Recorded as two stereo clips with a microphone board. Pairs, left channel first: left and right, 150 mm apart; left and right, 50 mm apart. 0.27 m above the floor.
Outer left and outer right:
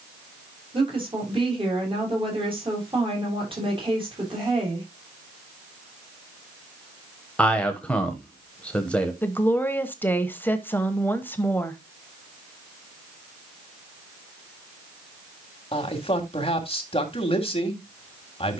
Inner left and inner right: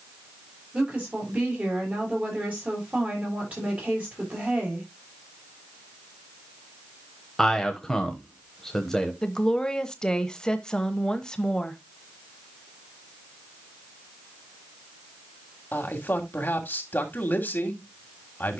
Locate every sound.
0.7 s a woman speaking: 35° right (ahead or behind), 6.5 m
7.4 s a man speaking: 10° left (ahead or behind), 1.0 m
9.2 s a woman speaking: 15° left (ahead or behind), 1.0 m
15.7 s a man speaking: 40° left (ahead or behind), 1.8 m